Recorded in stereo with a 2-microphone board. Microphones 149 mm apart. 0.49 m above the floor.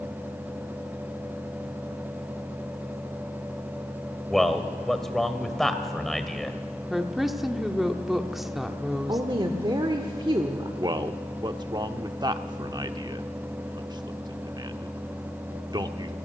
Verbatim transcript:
Well, what's wrong with that for an idea? For a person who wrote books, thought Rose. Only a very few. Well, what's wrong with that for an idea? Punch looked at the man. Don't you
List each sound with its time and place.
4.3 s a man speaking: centre (ahead or behind), 1.7 m
6.9 s a woman speaking: centre (ahead or behind), 1.2 m
9.1 s a woman speaking: 30° right (ahead or behind), 1.3 m
10.8 s a man speaking: 30° right (ahead or behind), 0.8 m